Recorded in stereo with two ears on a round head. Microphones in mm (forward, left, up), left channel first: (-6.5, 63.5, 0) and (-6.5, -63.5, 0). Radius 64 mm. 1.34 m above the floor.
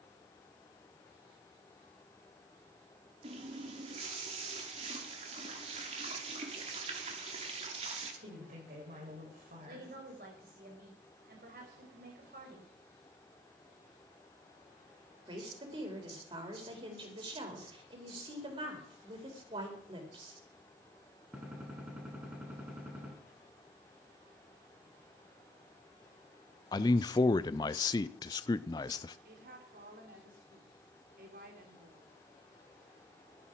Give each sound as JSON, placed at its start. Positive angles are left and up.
{"t": 3.2, "sound": "a running tap", "side_deg": -45, "distance_m": 2.5}
{"t": 8.2, "sound": "a woman speaking", "side_deg": -55, "distance_m": 7.0}
{"t": 9.7, "sound": "a woman speaking", "side_deg": -70, "distance_m": 5.5}
{"t": 15.3, "sound": "a woman speaking", "side_deg": -35, "distance_m": 4.0}
{"t": 21.3, "sound": "a gunshot", "side_deg": -5, "distance_m": 3.5}
{"t": 26.7, "sound": "a man speaking", "side_deg": 30, "distance_m": 0.5}
{"t": 29.2, "sound": "a woman speaking", "side_deg": -75, "distance_m": 4.0}